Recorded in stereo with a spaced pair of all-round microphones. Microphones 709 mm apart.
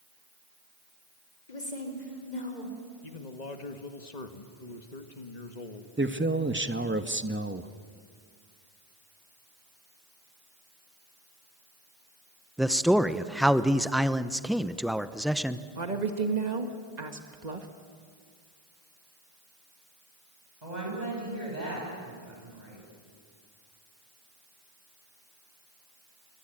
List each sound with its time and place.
1.5 s a woman speaking: 80° left, 4 m
3.0 s a man speaking: 70° left (ahead or behind), 1.7 m
6.0 s a man speaking: 15° right (ahead or behind), 1.1 m
12.6 s a man speaking: centre (ahead or behind), 0.8 m
15.8 s a woman speaking: 75° right (ahead or behind), 1.8 m
20.6 s a woman speaking: 80° right, 8 m